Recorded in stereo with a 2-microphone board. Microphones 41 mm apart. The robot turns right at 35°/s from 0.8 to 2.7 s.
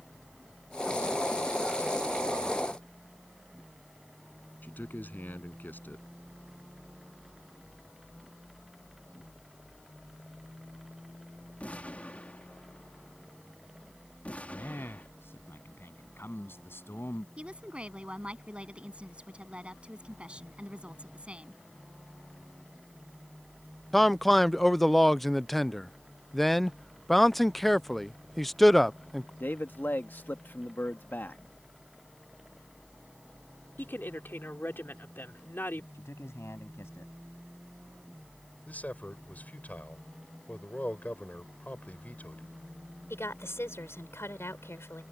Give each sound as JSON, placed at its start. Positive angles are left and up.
{"t": 4.6, "sound": "a man speaking", "side_deg": 45}
{"t": 11.6, "sound": "an explosion", "side_deg": 35}
{"t": 14.5, "sound": "a man speaking", "side_deg": 60}
{"t": 17.4, "sound": "a woman speaking", "side_deg": -25}
{"t": 23.9, "sound": "a man speaking", "side_deg": 5}
{"t": 29.4, "sound": "a man speaking", "side_deg": 50}
{"t": 33.8, "sound": "a woman speaking", "side_deg": 55}
{"t": 35.9, "sound": "a man speaking", "side_deg": 85}
{"t": 38.7, "sound": "a man speaking", "side_deg": 35}
{"t": 43.1, "sound": "a woman speaking", "side_deg": 80}